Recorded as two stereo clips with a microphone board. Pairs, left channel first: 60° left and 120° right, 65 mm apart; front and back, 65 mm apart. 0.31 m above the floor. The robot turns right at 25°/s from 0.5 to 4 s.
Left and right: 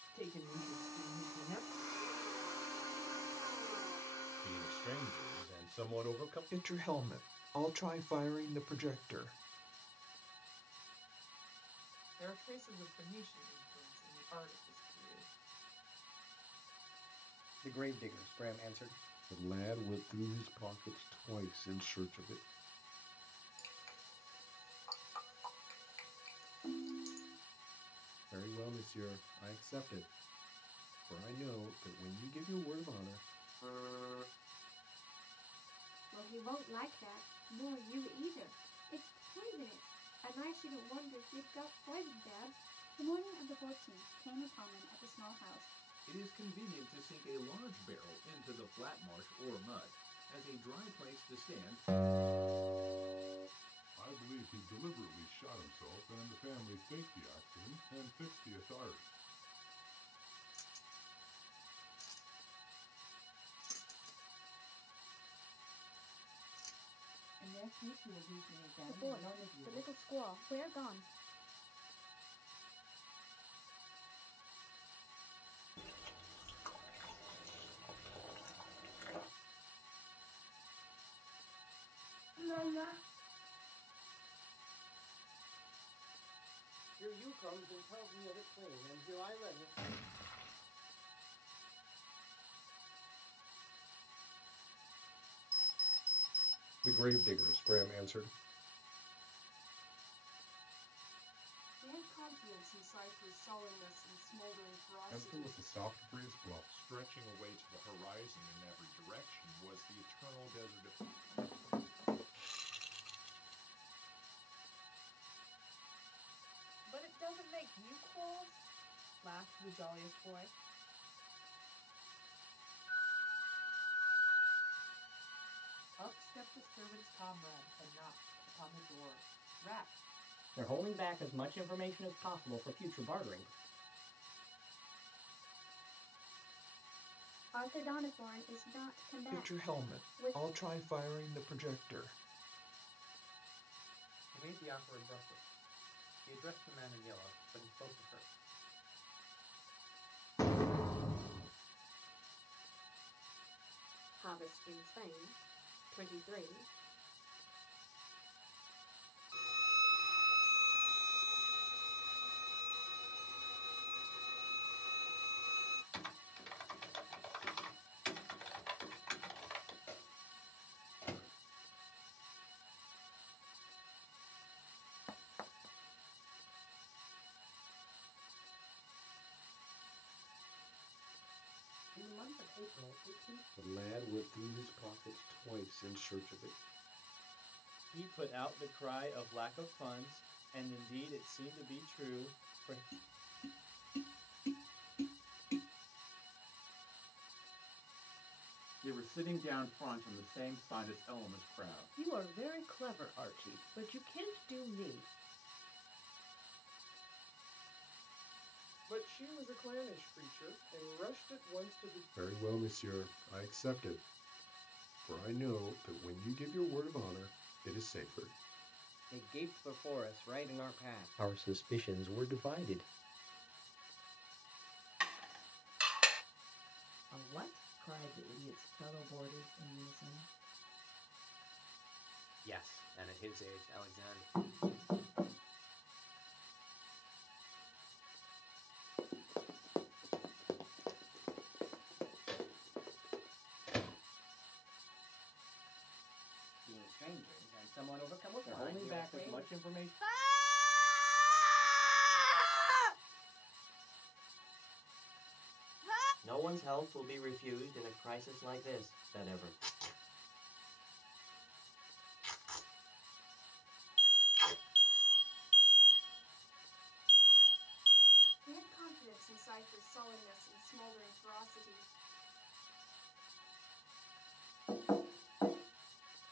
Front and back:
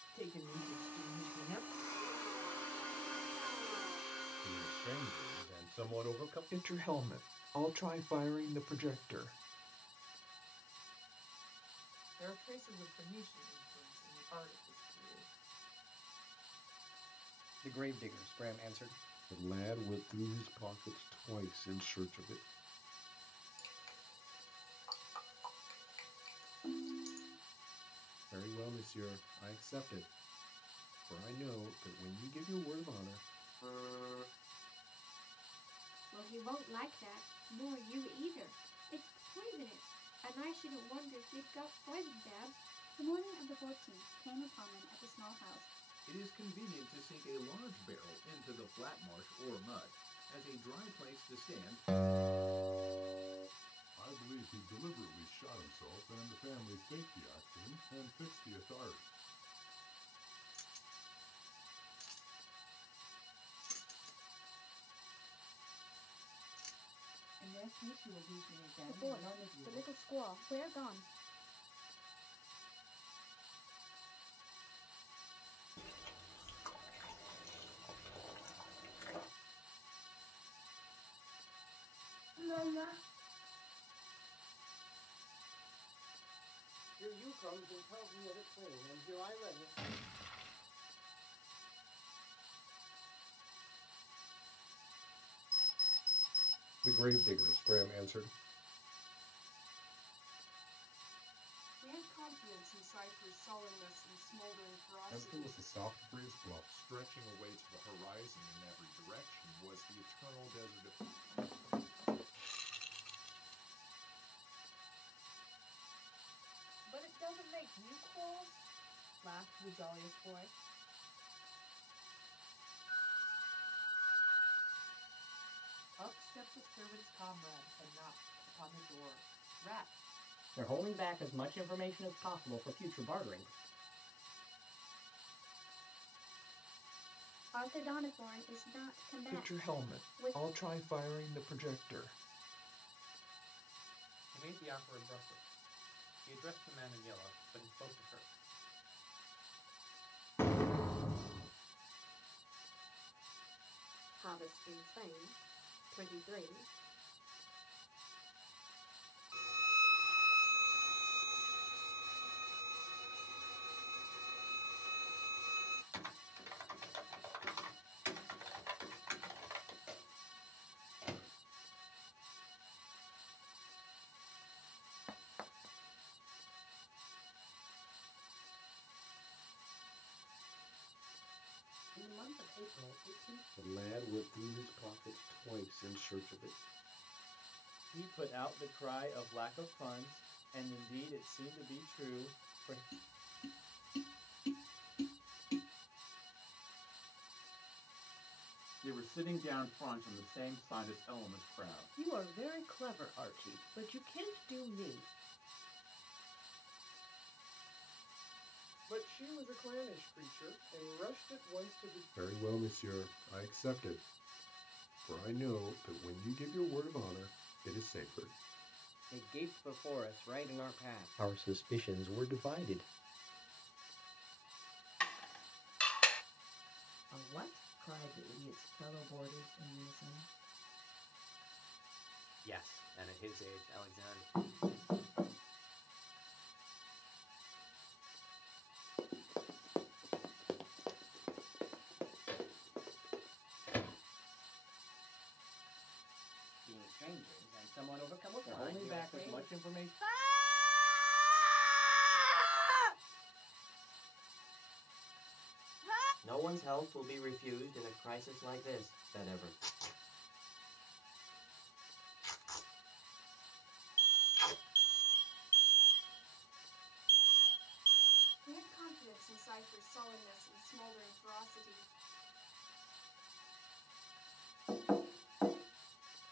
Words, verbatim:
take an interest in meeting up. Being strangers and somewhat overcome. Enter helmet. I'll try firing the projector. There are traces of Phoenician influence in the art of this period. The gravediggers, Bram answered. The lad went through his pockets twice in search of it. Very well, monsieur. I accept it. For I know that when you give your word of honor... Well, he won't like that, nor you either. It's poisonous, and I shouldn't wonder if you've got poison, Dad. The morning of the fourteenth came upon them at the small house. It is convenient to sink a large barrel into the flat marsh or mud, as a dry place to stand. I believe he deliberately shot himself, and the family faked the accident and fixed the authorities. In that case, you will lose me again. The boy, and none of you the little squaw, where gone? Lola. Here you comes and tells me of it plain, and here I let him. The gravediggers, Bram answered. We had confidence in Cypher's sullenness and smoldering ferocity. As there was a soft breeze blowing, stretching away to the horizon in every direction, was the eternal desert of... But it doesn't make you cross, laughed the jolliest boy. Up stepped the servant's comrade and knocked upon the door. Rap. They're holding back as much information as possible for future bartering. Arthur Donnithorne is not combative. Enter helmet. With... I'll try firing the projector. He made the offer abruptly. He addressed the man in yellow, but he spoke to her. Harvest in Spain, twenty-three. In the month of April, eighteen... The lad went through his pockets twice in search of it. He put out the cry of lack of funds, and indeed it seemed to be true, for they were sitting down front on the same side as Eleanor's crowd. You are very clever, Archie, but you can't do me. But she was a clannish creature, and rushed at once to the... Very well, monsieur. I accept it. For I know that when you give your word of honor, it is sacred. They gaped before us, right in our path. Our suspicions were divided. A what? Cried the idiot's fellow boarders in unison. Yes, and at his age, Alexander. Being strangers and somewhat overcome with pride, holding back as much information. Ah! No one's help will be refused in a crisis like this, said Everett. We had confidence in Cypher's sullenness and smoldering ferocity.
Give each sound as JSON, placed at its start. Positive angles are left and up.
{"t": 0.1, "sound": "a woman speaking", "azimuth_deg": 35, "distance_m": 1.5}
{"t": 1.7, "sound": "a blender", "azimuth_deg": 35, "distance_m": 2.5}
{"t": 4.4, "sound": "a man speaking", "azimuth_deg": 165, "distance_m": 1.3}
{"t": 6.5, "sound": "a woman speaking", "azimuth_deg": 170, "distance_m": 0.9}
{"t": 12.2, "sound": "a woman speaking", "azimuth_deg": 135, "distance_m": 1.8}
{"t": 17.6, "sound": "a man speaking", "azimuth_deg": 105, "distance_m": 1.2}
{"t": 19.3, "sound": "a man speaking", "azimuth_deg": 40, "distance_m": 1.0}
{"t": 23.6, "sound": "dripping", "azimuth_deg": 20, "distance_m": 1.4}
{"t": 26.6, "sound": "a ringtone", "azimuth_deg": 35, "distance_m": 0.8}
{"t": 28.3, "sound": "a man speaking", "azimuth_deg": 55, "distance_m": 0.9}
{"t": 33.6, "sound": "typing on a keyboard", "azimuth_deg": 5, "distance_m": 1.2}
{"t": 36.1, "sound": "a woman speaking", "azimuth_deg": 90, "distance_m": 2.5}
{"t": 43.0, "sound": "a woman speaking", "azimuth_deg": 30, "distance_m": 2.5}
{"t": 46.1, "sound": "a man speaking", "azimuth_deg": -60, "distance_m": 1.7}
{"t": 51.9, "sound": "a guitar", "azimuth_deg": -105, "distance_m": 0.7}
{"t": 54.0, "sound": "a man speaking", "azimuth_deg": -5, "distance_m": 2.0}
{"t": 60.5, "sound": "keys jangling", "azimuth_deg": 80, "distance_m": 2.5}
{"t": 67.4, "sound": "a woman speaking", "azimuth_deg": 105, "distance_m": 2.5}
{"t": 68.9, "sound": "a woman speaking", "azimuth_deg": 10, "distance_m": 1.0}
{"t": 75.8, "sound": "chewing", "azimuth_deg": 25, "distance_m": 2.0}
{"t": 82.4, "sound": "a child speaking", "azimuth_deg": -175, "distance_m": 1.1}
{"t": 87.0, "sound": "a man speaking", "azimuth_deg": 15, "distance_m": 1.5}
{"t": 89.8, "sound": "an explosion", "azimuth_deg": 80, "distance_m": 1.1}
{"t": 95.5, "sound": "an alarm clock", "azimuth_deg": 110, "distance_m": 1.1}
{"t": 96.8, "sound": "a man speaking", "azimuth_deg": 155, "distance_m": 1.2}
{"t": 101.8, "sound": "a woman speaking", "azimuth_deg": 95, "distance_m": 3.0}
{"t": 105.1, "sound": "a man speaking", "azimuth_deg": 170, "distance_m": 1.9}
{"t": 106.7, "sound": "a man speaking", "azimuth_deg": -175, "distance_m": 1.2}
{"t": 111.0, "sound": "running footsteps", "azimuth_deg": 70, "distance_m": 1.1}
{"t": 112.3, "sound": "a whoosh", "azimuth_deg": -55, "distance_m": 0.9}
{"t": 116.9, "sound": "a woman speaking", "azimuth_deg": 165, "distance_m": 1.4}
{"t": 122.9, "sound": "a flute", "azimuth_deg": 5, "distance_m": 0.8}
{"t": 126.0, "sound": "a woman speaking", "azimuth_deg": 115, "distance_m": 1.7}
{"t": 130.6, "sound": "a man speaking", "azimuth_deg": -140, "distance_m": 1.1}
{"t": 137.5, "sound": "a woman speaking", "azimuth_deg": 95, "distance_m": 1.9}
{"t": 139.3, "sound": "a woman speaking", "azimuth_deg": -45, "distance_m": 1.2}
{"t": 144.3, "sound": "a man speaking", "azimuth_deg": 80, "distance_m": 2.0}
{"t": 150.4, "sound": "an explosion", "azimuth_deg": 45, "distance_m": 1.4}
{"t": 154.2, "sound": "a woman speaking", "azimuth_deg": 150, "distance_m": 1.0}
{"t": 159.3, "sound": "a violin", "azimuth_deg": -140, "distance_m": 0.5}
{"t": 165.9, "sound": "typing on a keyboard", "azimuth_deg": 135, "distance_m": 1.9}
{"t": 169.9, "sound": "a microwave", "azimuth_deg": 110, "distance_m": 1.0}
{"t": 175.1, "sound": "a crack", "azimuth_deg": 105, "distance_m": 0.9}
{"t": 181.9, "sound": "a man speaking", "azimuth_deg": 95, "distance_m": 3.0}
{"t": 183.6, "sound": "a man speaking", "azimuth_deg": -5, "distance_m": 1.7}
{"t": 187.9, "sound": "a man speaking", "azimuth_deg": -20, "distance_m": 1.1}
{"t": 192.9, "sound": "tapping", "azimuth_deg": 15, "distance_m": 2.5}
{"t": 198.8, "sound": "a woman speaking", "azimuth_deg": 20, "distance_m": 2.0}
{"t": 202.0, "sound": "a woman speaking", "azimuth_deg": 25, "distance_m": 1.2}
{"t": 208.9, "sound": "a woman speaking", "azimuth_deg": 140, "distance_m": 1.4}
{"t": 212.2, "sound": "a man speaking", "azimuth_deg": -15, "distance_m": 1.0}
{"t": 219.1, "sound": "a man speaking", "azimuth_deg": 15, "distance_m": 0.9}
{"t": 221.2, "sound": "a man speaking", "azimuth_deg": -155, "distance_m": 0.9}
{"t": 225.0, "sound": "dishes clattering", "azimuth_deg": -60, "distance_m": 0.6}
{"t": 227.1, "sound": "a woman speaking", "azimuth_deg": -65, "distance_m": 1.4}
{"t": 232.4, "sound": "a man speaking", "azimuth_deg": 20, "distance_m": 1.6}
{"t": 234.3, "sound": "knocking", "azimuth_deg": -55, "distance_m": 1.5}
{"t": 239.0, "sound": "running footsteps", "azimuth_deg": 0, "distance_m": 0.7}
{"t": 242.3, "sound": "a microwave", "azimuth_deg": -5, "distance_m": 0.8}
{"t": 246.7, "sound": "a man speaking", "azimuth_deg": 115, "distance_m": 1.5}
{"t": 248.4, "sound": "a man speaking", "azimuth_deg": 25, "distance_m": 2.5}
{"t": 250.0, "sound": "a shout", "azimuth_deg": 175, "distance_m": 0.9}
{"t": 256.2, "sound": "a man speaking", "azimuth_deg": -5, "distance_m": 1.8}
{"t": 259.6, "sound": "tearing paper", "azimuth_deg": -15, "distance_m": 1.8}
{"t": 264.0, "sound": "an alarm", "azimuth_deg": -15, "distance_m": 0.6}
{"t": 268.5, "sound": "a woman speaking", "azimuth_deg": 20, "distance_m": 3.0}
{"t": 274.7, "sound": "knocking", "azimuth_deg": 80, "distance_m": 1.0}